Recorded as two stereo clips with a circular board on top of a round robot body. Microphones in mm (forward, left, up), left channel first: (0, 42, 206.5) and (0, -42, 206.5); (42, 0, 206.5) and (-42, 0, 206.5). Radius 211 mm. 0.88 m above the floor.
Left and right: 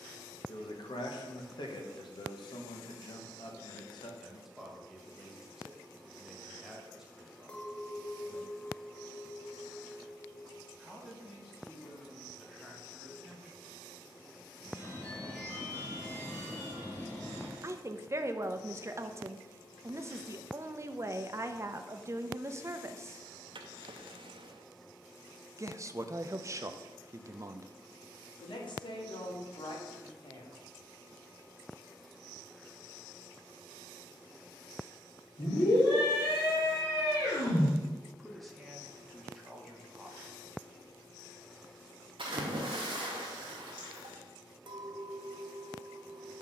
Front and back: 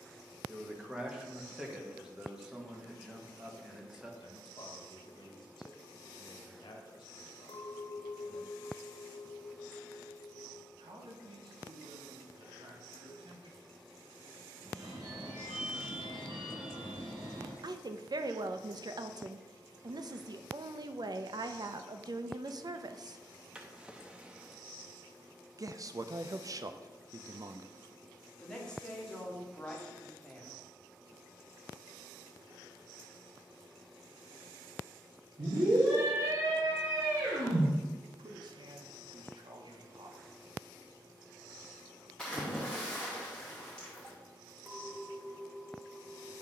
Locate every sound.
0.5 s a man speaking: 100° left, 1.7 m
4.2 s a man speaking: 5° right, 1.5 m
7.5 s a clink: 10° left, 0.5 m
10.8 s a man speaking: 175° right, 2.5 m
14.6 s a phone ringing: 155° left, 4 m
17.6 s a woman speaking: 145° right, 0.6 m
23.6 s a drawer: 100° right, 0.7 m
25.6 s a man speaking: 140° right, 0.7 m
28.4 s a woman speaking: 80° left, 1.9 m
35.4 s a scream: 125° left, 2.5 m
38.1 s a man speaking: straight behind, 1.4 m
42.2 s a splash: 80° right, 0.7 m
44.7 s a clink: 110° right, 0.9 m